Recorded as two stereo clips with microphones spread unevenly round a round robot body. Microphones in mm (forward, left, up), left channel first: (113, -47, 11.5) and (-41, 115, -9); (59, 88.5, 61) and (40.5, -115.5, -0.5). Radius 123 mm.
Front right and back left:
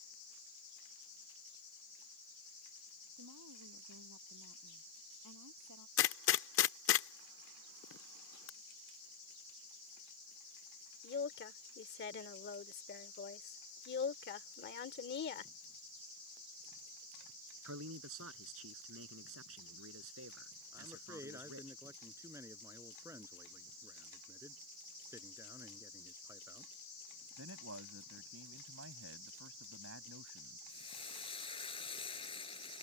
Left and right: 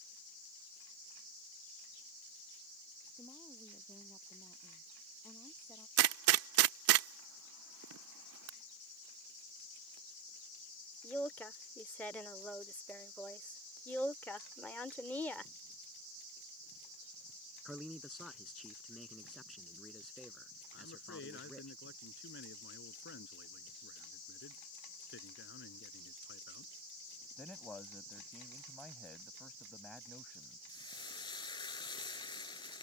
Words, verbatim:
Tomorrow we are going up the mountain, and I set up... Yulka, he said in a low, despairing voice. Yulka, my Antonia. Carlini besought his chief to make an exception in Rita's favor. I'm afraid I've been neglecting too many of my old friends lately, Rand admitted, sitting down and getting his pipe out. Then it was that there came into my head the first of the mad notions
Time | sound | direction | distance
3.2 | a woman speaking | 165° left | ?
6.0 | a gunshot | 90° right | ?
11.0 | a woman speaking | 5° right | ?
17.6 | a man speaking | 175° left | ?
20.7 | a man speaking | 55° left | ?
27.4 | a man speaking | 175° left | ?
30.7 | frying | 20° left | ?